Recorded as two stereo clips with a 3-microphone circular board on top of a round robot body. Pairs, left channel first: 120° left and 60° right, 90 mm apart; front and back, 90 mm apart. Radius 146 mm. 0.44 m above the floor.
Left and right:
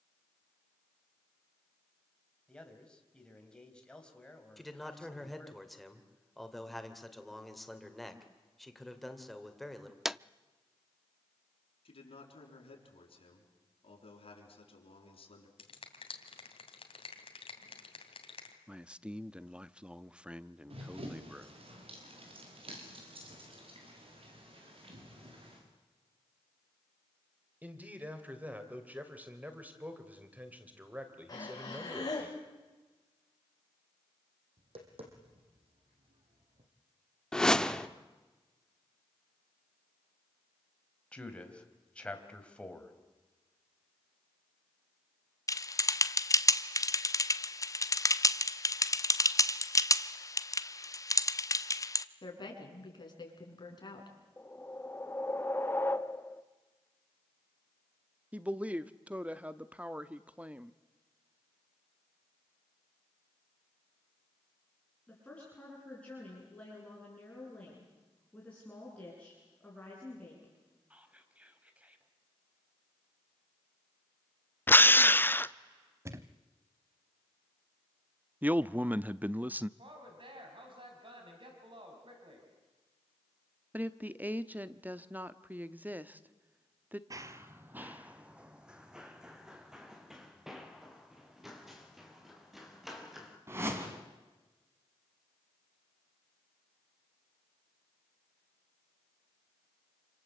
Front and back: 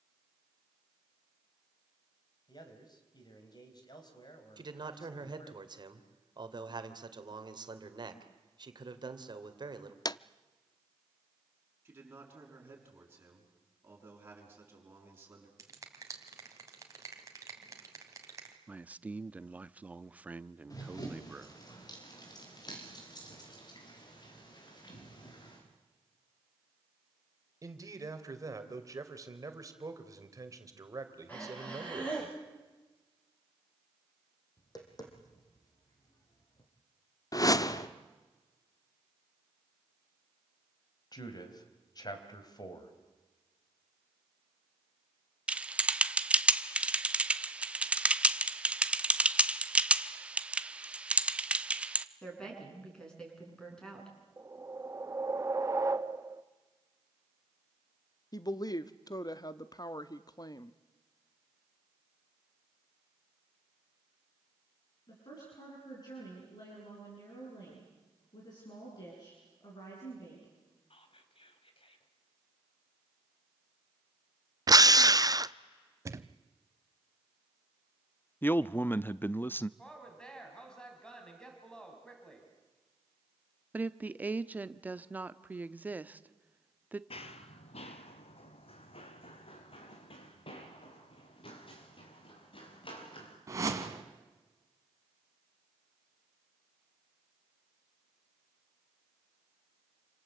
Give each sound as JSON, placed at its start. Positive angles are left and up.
{"t": 2.5, "sound": "a man speaking", "azimuth_deg": 40, "distance_m": 4.0}
{"t": 4.6, "sound": "a man speaking", "azimuth_deg": -150, "distance_m": 2.5}
{"t": 10.1, "sound": "a drawer", "azimuth_deg": 25, "distance_m": 0.6}
{"t": 11.8, "sound": "a man speaking", "azimuth_deg": 110, "distance_m": 6.5}
{"t": 15.6, "sound": "a finger snap", "azimuth_deg": 125, "distance_m": 3.0}
{"t": 18.7, "sound": "a man speaking", "azimuth_deg": -125, "distance_m": 0.8}
{"t": 20.7, "sound": "running footsteps", "azimuth_deg": -50, "distance_m": 5.0}
{"t": 27.6, "sound": "a man speaking", "azimuth_deg": -130, "distance_m": 3.5}
{"t": 31.3, "sound": "breathing", "azimuth_deg": 75, "distance_m": 7.0}
{"t": 34.6, "sound": "tapping", "azimuth_deg": -50, "distance_m": 5.0}
{"t": 37.3, "sound": "a whoosh", "azimuth_deg": 40, "distance_m": 1.1}
{"t": 41.1, "sound": "a man speaking", "azimuth_deg": 45, "distance_m": 3.5}
{"t": 45.5, "sound": "typing on a keyboard", "azimuth_deg": 110, "distance_m": 1.1}
{"t": 52.2, "sound": "a woman speaking", "azimuth_deg": 80, "distance_m": 7.0}
{"t": 54.4, "sound": "a whoosh", "azimuth_deg": 165, "distance_m": 1.3}
{"t": 58.3, "sound": "a woman speaking", "azimuth_deg": 10, "distance_m": 0.9}
{"t": 65.1, "sound": "a woman speaking", "azimuth_deg": 45, "distance_m": 7.0}
{"t": 70.9, "sound": "whispering", "azimuth_deg": 15, "distance_m": 3.5}
{"t": 74.7, "sound": "a drill", "azimuth_deg": 175, "distance_m": 0.5}
{"t": 76.0, "sound": "a thud", "azimuth_deg": -120, "distance_m": 0.7}
{"t": 78.4, "sound": "a man speaking", "azimuth_deg": -20, "distance_m": 0.7}
{"t": 79.8, "sound": "a woman speaking", "azimuth_deg": -80, "distance_m": 5.0}
{"t": 83.7, "sound": "a woman speaking", "azimuth_deg": -120, "distance_m": 1.1}
{"t": 87.1, "sound": "running footsteps", "azimuth_deg": -10, "distance_m": 0.6}
{"t": 93.5, "sound": "a whoosh", "azimuth_deg": -125, "distance_m": 2.5}